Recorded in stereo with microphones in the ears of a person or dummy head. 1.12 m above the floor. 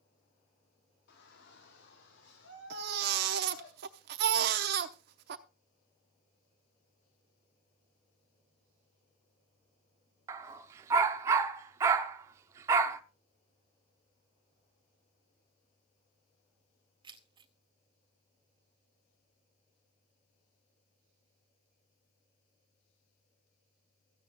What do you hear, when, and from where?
1.1 s a shout: 60° left (ahead or behind), 2.5 m; by 3.7 s 65° left (ahead or behind), 5.5 m
2.7 s a baby crying: 55° right (ahead or behind), 0.9 m
10.3 s a dog barking: 20° right (ahead or behind), 0.7 m
17.0 s keys jangling: 25° right (ahead or behind), 0.9 m